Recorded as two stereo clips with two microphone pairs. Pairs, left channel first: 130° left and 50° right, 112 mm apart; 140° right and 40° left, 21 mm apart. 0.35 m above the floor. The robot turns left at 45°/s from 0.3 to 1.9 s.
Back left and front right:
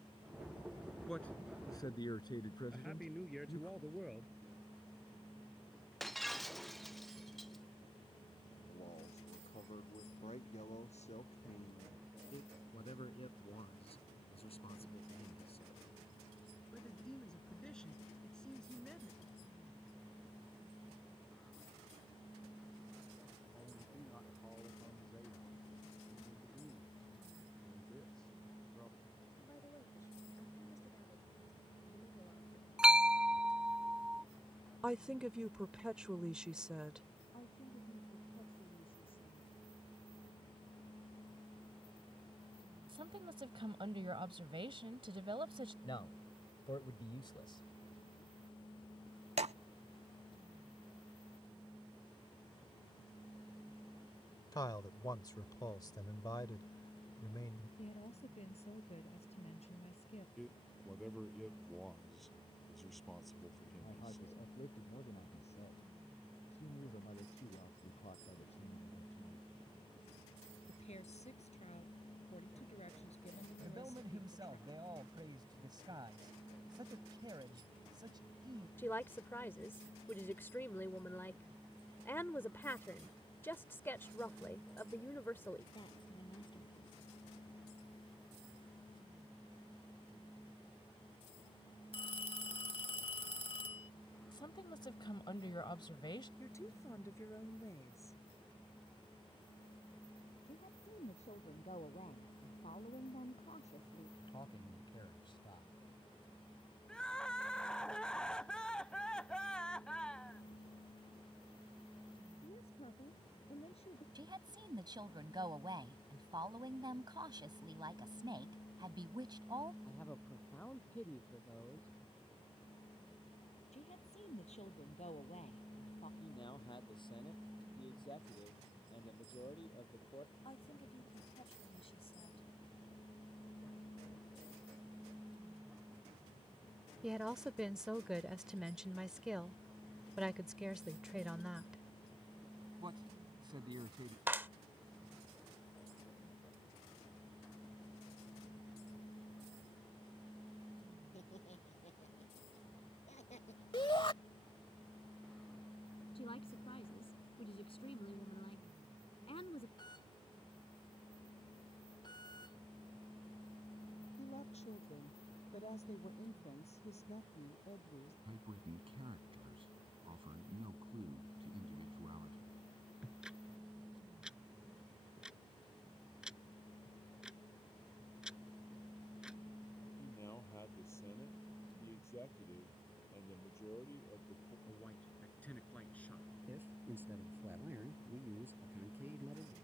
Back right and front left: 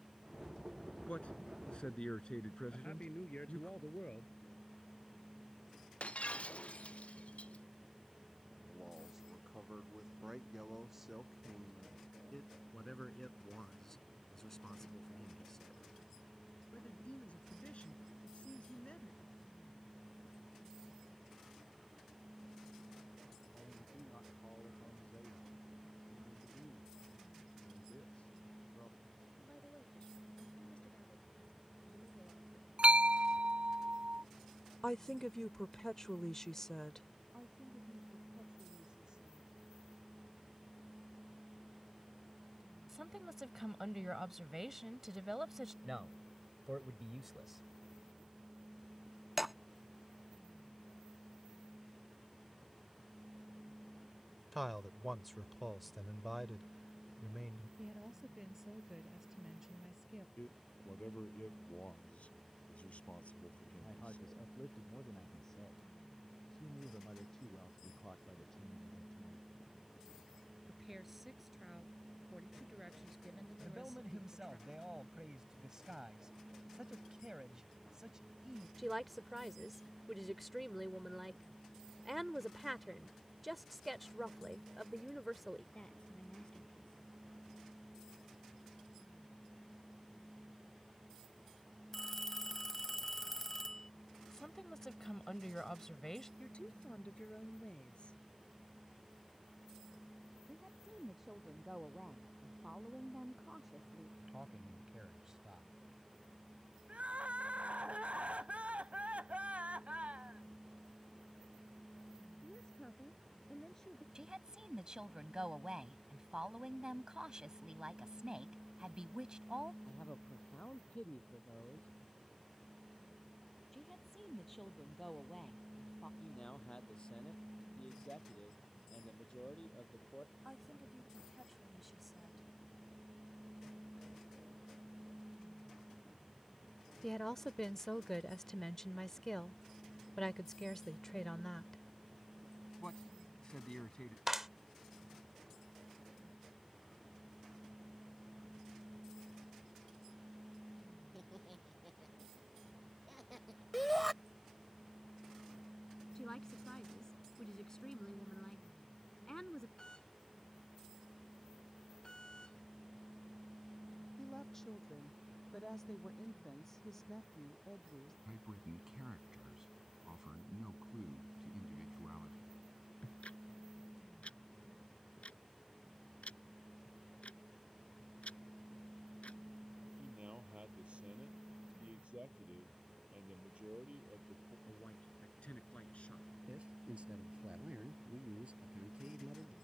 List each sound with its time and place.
1.1 s a man speaking: 145° right; by 3.7 s straight behind
2.7 s a man speaking: 140° right
6.0 s breaking glass: 140° right
8.7 s a man speaking: 115° left
12.3 s a man speaking: 155° left
16.7 s a man speaking: 145° right
23.5 s a man speaking: 145° right
29.4 s a woman speaking: 170° right
32.8 s a bell: 30° left
34.8 s a woman speaking: 120° right
37.3 s a woman speaking: 95° left
42.9 s a woman speaking: 30° right
45.8 s a man speaking: 115° left
49.4 s dripping: 35° right
54.5 s a man speaking: 135° left
57.8 s a woman speaking: 110° left
60.4 s a man speaking: 140° right
63.8 s a man speaking: 150° left
70.7 s a woman speaking: 120° left
73.6 s a man speaking: 10° right
78.8 s a woman speaking: 130° left
85.7 s a woman speaking: 175° left
91.9 s a phone ringing: 150° left
94.3 s a woman speaking: 160° left
96.4 s a woman speaking: 170° right
100.5 s a woman speaking: 120° left
104.2 s a man speaking: 100° left
106.9 s crying: 45° left
112.4 s a woman speaking: 155° left
114.2 s a woman speaking: 10° right
119.8 s a man speaking: 155° right
123.7 s a woman speaking: 140° left
126.2 s a man speaking: 175° left
130.4 s a woman speaking: 125° left
137.0 s a woman speaking: 125° right
142.8 s a man speaking: 90° right
144.3 s a clap: 10° right
151.1 s laughter: 130° left
153.7 s a shout: 130° left
156.2 s a woman speaking: 160° left
159.8 s a doorbell: 175° left
164.2 s a woman speaking: 150° left
168.2 s a man speaking: 20° right
173.0 s ticking: 135° right
180.0 s a man speaking: 65° left
184.7 s a man speaking: 155° right
186.5 s a man speaking: 20° left